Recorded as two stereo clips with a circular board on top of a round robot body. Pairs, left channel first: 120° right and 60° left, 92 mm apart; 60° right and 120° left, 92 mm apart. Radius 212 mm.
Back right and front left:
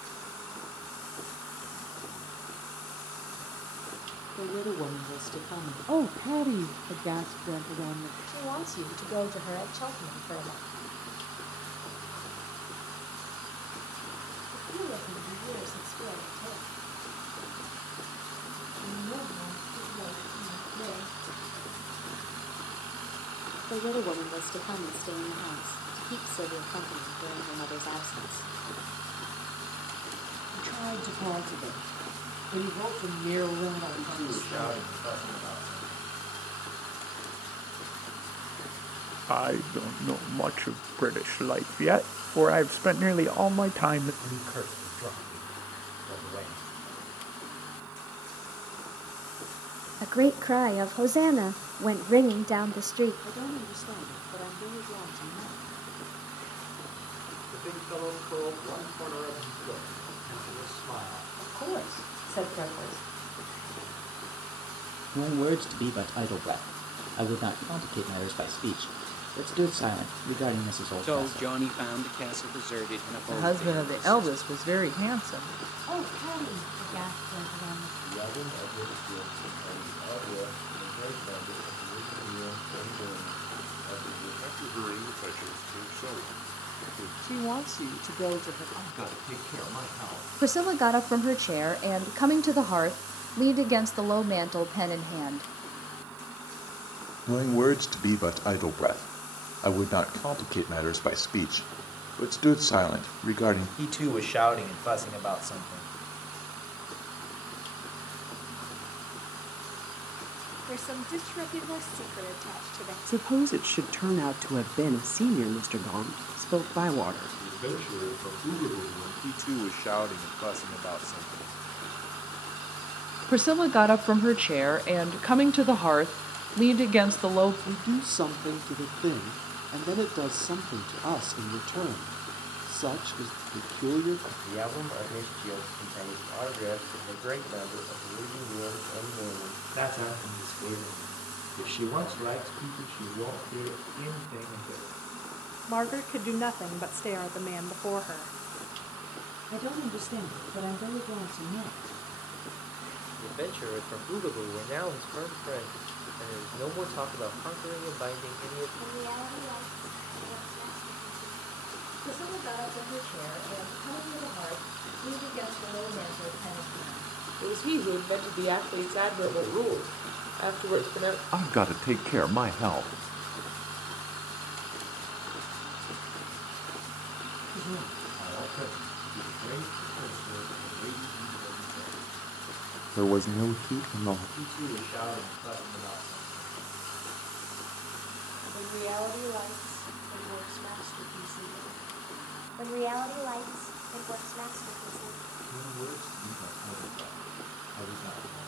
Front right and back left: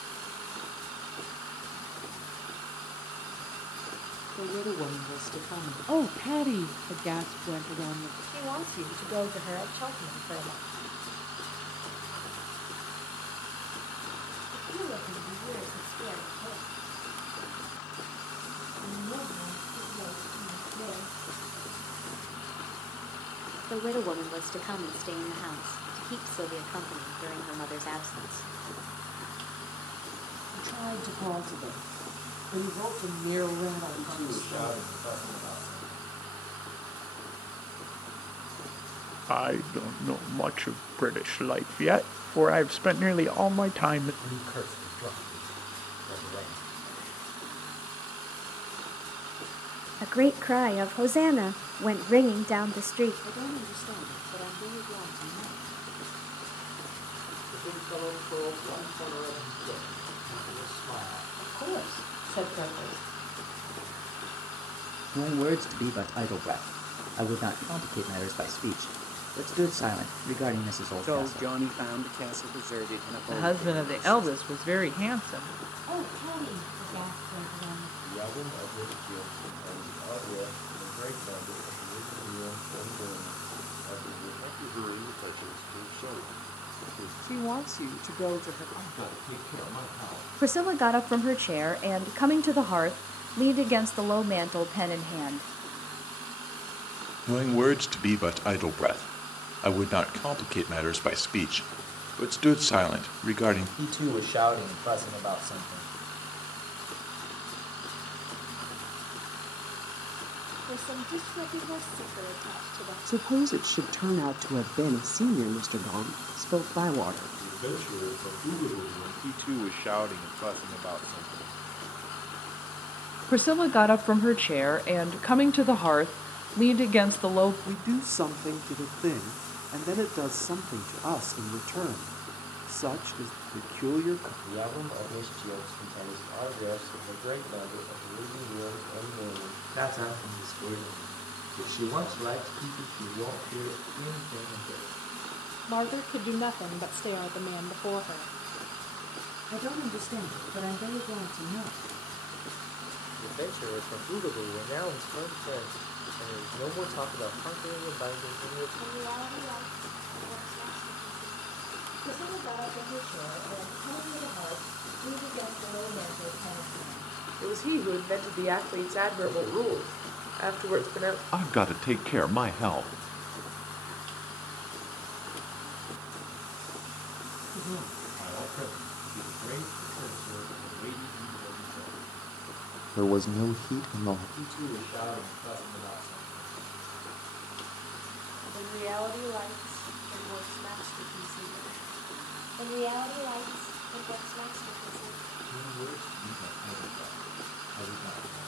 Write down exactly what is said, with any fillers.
The little one was to come. Oh, Patty! A gasp went around me. She wants you to go to her at Cheltenham for a month. I feel like it'll be years since staying at home. And no one is like there. The little woman was to come and stay in the house to keep Sylvia company during her mother's absence. I tried to call to them. But he wrote the mirror room on the I don't know much of British life yet, for I've spent nearly all my time at the curse of dropping the rain. A great cry of Hosanna went ringing down the street. I don't understand it, but I'm very glad to know. The big fellow curled one corner of his lip into a smile. Of course, said Freckles. Knowing words to be but idle breath, I would not complicate matters by speech, but stood silent regarding Missus Oldcastle. So Johnny found the castle deserted in a boat. The husband of the eldest was very handsome. Oh, Patty, the back went around. The album of this field contains the artwork and the great number of the recent year ongoing of the after hurrying the pressures to sorry. She wants you to go to her. I've got to take care of my house. Priscilla got up from her chair and, coming to the hearth, leaned against the low mantel, pen in hand. Knowing words to be but idle breath, I would not complicate matters by speech, but stood silent regarding. He too was shouting and fussing about something. There's some disreputable secret attached to that. Suppose it should turn out to have been a senior Mister Gaunt, spoke Bywater. He too was shouting and fussing about something. Priscilla got up from her chair and, coming to the hearth, leaned against the low. We do something to the thing, and then it does something to us in return. Such is the peculiar. The album of his field contains autographs of a great number of leading rooms and moons. That's out from this word. If she once likes people, she won't hear anything of it. Margaret could do nothing but stare at the man before her. I don't understand it, but I'm very glad to know. The adventurers from Boogaloo were now his firm friends, and there was no more talk about conquering and binding any of them. Priscilla got up from her chair and, coming to the hearth, leaned against the low mantel, pen in hand. It was he who invented the athlete's admirable rules, afterwards pronounced. I've got to take care of my health. There was no heat in the hall. In reality lights, it works masterpieces. In reality lights, it works masterpieces.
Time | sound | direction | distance
4.4 | a woman speaking | 90° right | 2 m
5.9 | a woman speaking | 35° left | 1.1 m
8.3 | a woman speaking | 170° right | 2.5 m
14.5 | a woman speaking | 15° left | 4 m
18.8 | a woman speaking | 45° right | 8 m
23.7 | a woman speaking | 135° right | 2 m
30.5 | a woman speaking | 80° left | 4.5 m
34.0 | a man speaking | 40° right | 8 m
39.3 | a man speaking | 50° left | 0.8 m
44.2 | a man speaking | 5° right | 3 m
50.0 | a woman speaking | 70° left | 1.3 m
53.2 | a woman speaking | 80° right | 2.5 m
57.5 | a man speaking | 25° right | 8 m
61.4 | a woman speaking | 60° right | 4 m
65.1 | a man speaking | 70° left | 1.2 m
71.0 | a man speaking | 160° left | 1.1 m
73.3 | a woman speaking | 50° left | 1.1 m
75.9 | a woman speaking | 135° left | 3.5 m
78.0 | a man speaking | 105° right | 3.5 m
84.4 | a man speaking | 120° left | 2 m
87.2 | a woman speaking | 95° right | 1.6 m
88.8 | a man speaking | 25° right | 5.5 m
90.4 | a woman speaking | 75° left | 1.2 m
97.3 | a man speaking | 150° right | 1.5 m
103.8 | a man speaking | 155° left | 3 m
110.7 | a woman speaking | 145° left | 2 m
113.1 | a woman speaking | 120° left | 1.0 m
117.4 | a man speaking | 45° right | 6.5 m
119.2 | a man speaking | 170° right | 1.2 m
123.3 | a woman speaking | 5° right | 1.5 m
127.7 | a man speaking | 65° left | 1.7 m
134.4 | a man speaking | 130° left | 4 m
139.8 | a man speaking | 70° left | 6.5 m
145.7 | a woman speaking | 55° right | 1.6 m
149.5 | a woman speaking | 60° left | 6.5 m
153.2 | a man speaking | 10° right | 2.0 m
158.8 | a woman speaking | 65° left | 6 m
162.1 | a woman speaking | 55° right | 9.5 m
167.4 | a woman speaking | 65° left | 2.5 m
171.3 | a man speaking | 15° left | 1.3 m
177.4 | a man speaking | 5° left | 4.5 m
183.0 | a man speaking | 65° right | 1.4 m
184.4 | a man speaking | 45° right | 6.5 m
188.5 | a woman speaking | 55° left | 3.5 m
192.6 | a woman speaking | 125° left | 3.5 m
195.5 | a man speaking | 70° right | 5.5 m